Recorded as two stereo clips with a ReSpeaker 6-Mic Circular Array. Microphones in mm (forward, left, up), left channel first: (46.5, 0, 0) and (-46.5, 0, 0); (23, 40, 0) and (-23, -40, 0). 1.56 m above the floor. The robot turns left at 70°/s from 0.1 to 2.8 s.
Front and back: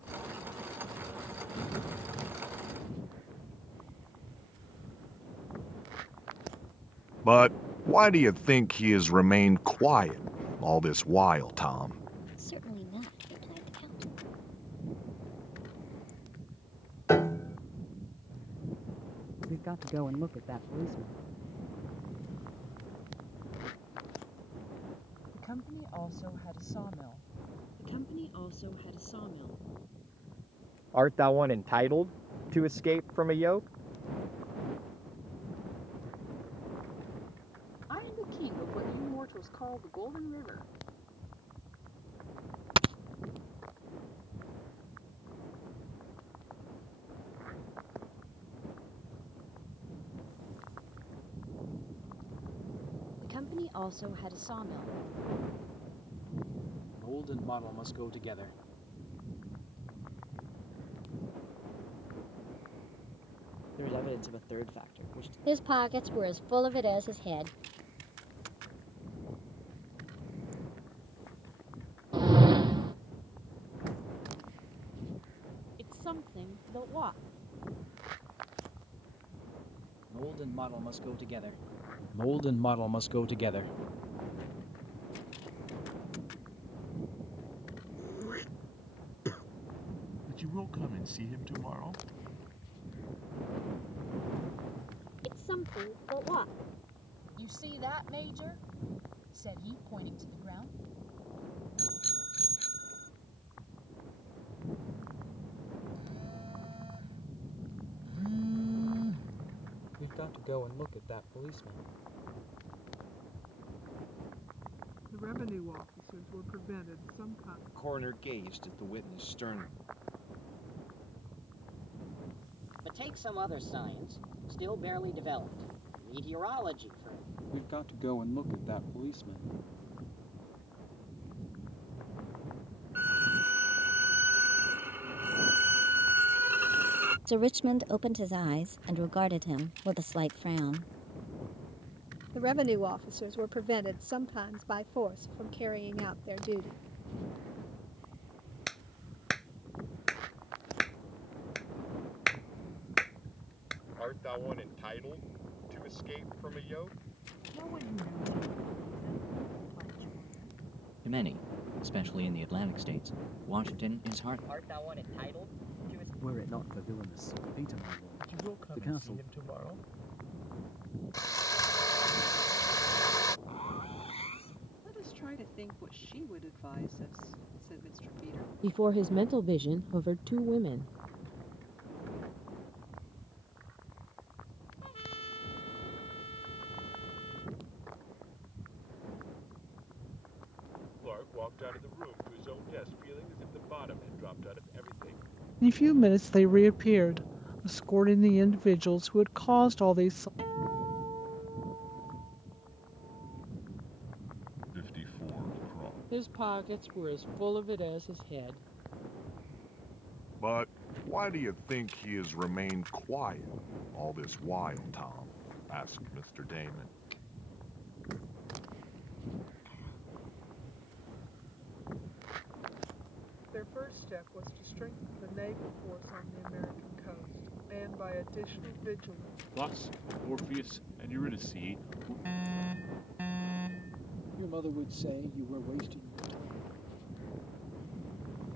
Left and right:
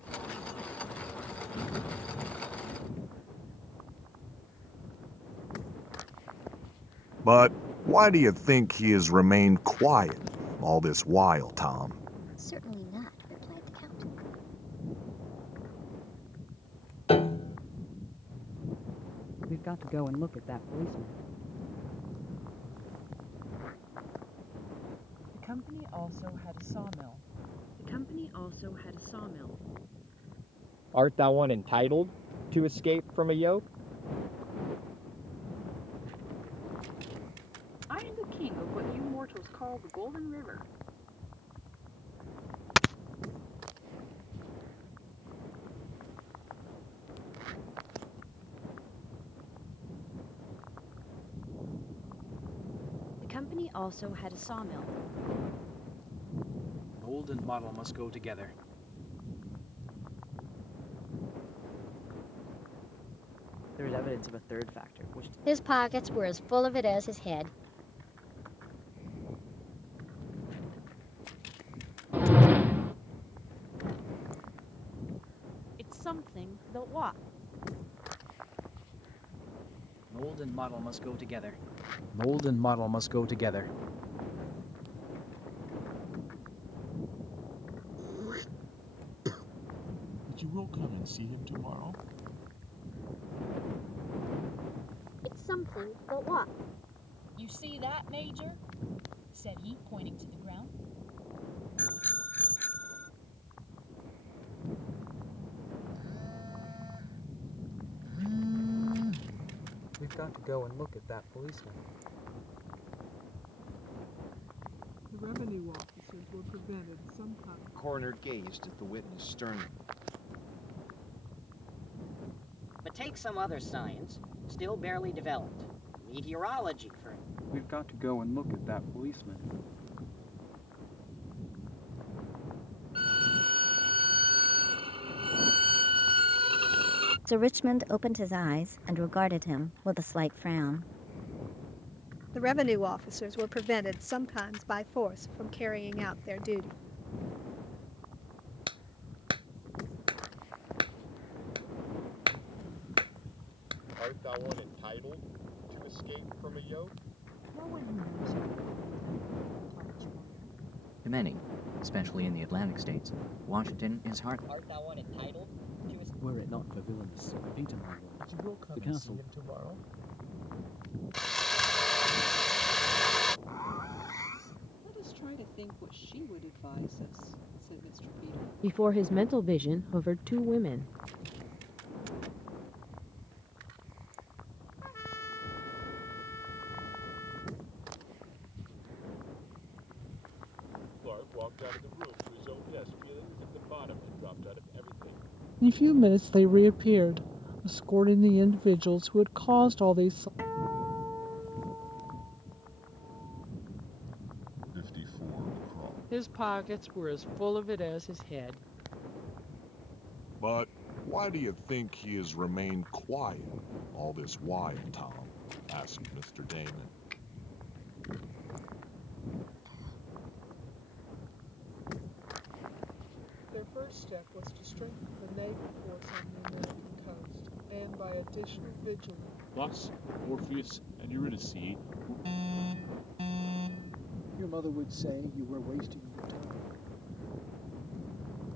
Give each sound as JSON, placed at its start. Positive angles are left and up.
{"t": 1.6, "sound": "an explosion", "azimuth_deg": 30}
{"t": 7.2, "sound": "a man speaking", "azimuth_deg": -75}
{"t": 12.4, "sound": "a woman speaking", "azimuth_deg": 10}
{"t": 17.1, "sound": "a piano", "azimuth_deg": 60}
{"t": 19.5, "sound": "a man speaking", "azimuth_deg": 125}
{"t": 25.3, "sound": "a woman speaking", "azimuth_deg": -55}
{"t": 27.8, "sound": "a woman speaking", "azimuth_deg": -10}
{"t": 30.9, "sound": "a man speaking", "azimuth_deg": -120}
{"t": 37.9, "sound": "a woman speaking", "azimuth_deg": -45}
{"t": 42.8, "sound": "snoring", "azimuth_deg": 150}
{"t": 53.2, "sound": "a woman speaking", "azimuth_deg": 140}
{"t": 57.0, "sound": "a man speaking", "azimuth_deg": -35}
{"t": 63.8, "sound": "a man speaking", "azimuth_deg": -10}
{"t": 65.5, "sound": "a woman speaking", "azimuth_deg": 145}
{"t": 72.1, "sound": "a whoosh", "azimuth_deg": 175}
{"t": 75.8, "sound": "a woman speaking", "azimuth_deg": 155}
{"t": 80.1, "sound": "a man speaking", "azimuth_deg": 155}
{"t": 82.1, "sound": "a man speaking", "azimuth_deg": 10}
{"t": 88.0, "sound": "throat clearing", "azimuth_deg": -65}
{"t": 90.3, "sound": "a man speaking", "azimuth_deg": -105}
{"t": 95.2, "sound": "a woman speaking", "azimuth_deg": 10}
{"t": 97.4, "sound": "a woman speaking", "azimuth_deg": -135}
{"t": 101.8, "sound": "a bicycle bell", "azimuth_deg": -10}
{"t": 104.7, "sound": "a phone buzzing", "azimuth_deg": -160}
{"t": 110.0, "sound": "a man speaking", "azimuth_deg": 5}
{"t": 115.1, "sound": "a woman speaking", "azimuth_deg": -105}
{"t": 117.7, "sound": "a man speaking", "azimuth_deg": 20}
{"t": 122.8, "sound": "a man speaking", "azimuth_deg": 145}
{"t": 127.5, "sound": "a man speaking", "azimuth_deg": -10}
{"t": 132.9, "sound": "a violin", "azimuth_deg": -115}
{"t": 137.3, "sound": "a woman speaking", "azimuth_deg": 175}
{"t": 142.3, "sound": "a woman speaking", "azimuth_deg": 150}
{"t": 148.7, "sound": "a clap", "azimuth_deg": -90}
{"t": 154.0, "sound": "a man speaking", "azimuth_deg": -90}
{"t": 157.5, "sound": "a woman speaking", "azimuth_deg": -70}
{"t": 161.1, "sound": "a man speaking", "azimuth_deg": -175}
{"t": 164.5, "sound": "a man speaking", "azimuth_deg": -110}
{"t": 166.2, "sound": "a man speaking", "azimuth_deg": 55}
{"t": 168.2, "sound": "a man speaking", "azimuth_deg": -75}
{"t": 171.1, "sound": "sawing", "azimuth_deg": -25}
{"t": 173.5, "sound": "a zipper", "azimuth_deg": 5}
{"t": 174.8, "sound": "a woman speaking", "azimuth_deg": 75}
{"t": 178.6, "sound": "a woman speaking", "azimuth_deg": 165}
{"t": 184.8, "sound": "a trumpet", "azimuth_deg": 0}
{"t": 191.0, "sound": "a man speaking", "azimuth_deg": -100}
{"t": 195.6, "sound": "a woman speaking", "azimuth_deg": -90}
{"t": 200.4, "sound": "a guitar", "azimuth_deg": 175}
{"t": 204.7, "sound": "a man speaking", "azimuth_deg": -75}
{"t": 206.1, "sound": "a woman speaking", "azimuth_deg": 155}
{"t": 210.4, "sound": "a man speaking", "azimuth_deg": 70}
{"t": 217.1, "sound": "a finger snap", "azimuth_deg": -15}
{"t": 219.7, "sound": "whispering", "azimuth_deg": -70}
{"t": 223.5, "sound": "a woman speaking", "azimuth_deg": -110}
{"t": 229.6, "sound": "a man speaking", "azimuth_deg": 75}
{"t": 232.2, "sound": "an alarm", "azimuth_deg": -110}
{"t": 234.4, "sound": "a man speaking", "azimuth_deg": -165}